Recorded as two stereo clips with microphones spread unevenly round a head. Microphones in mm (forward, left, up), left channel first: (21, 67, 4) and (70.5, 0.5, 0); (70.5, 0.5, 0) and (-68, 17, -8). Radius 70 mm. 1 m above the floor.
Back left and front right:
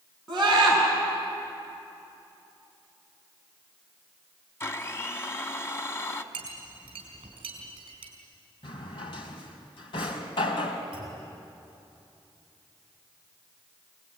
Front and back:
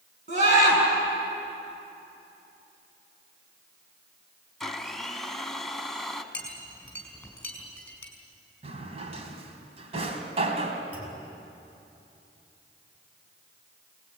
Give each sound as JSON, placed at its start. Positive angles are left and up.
{"t": 0.3, "sound": "a scream", "azimuth_deg": -145, "distance_m": 7.5}
{"t": 4.6, "sound": "a blender", "azimuth_deg": 80, "distance_m": 1.4}
{"t": 6.3, "sound": "a clink", "azimuth_deg": -90, "distance_m": 5.0}
{"t": 8.6, "sound": "a drawer", "azimuth_deg": 130, "distance_m": 2.5}
{"t": 10.9, "sound": "a clunk", "azimuth_deg": -105, "distance_m": 6.5}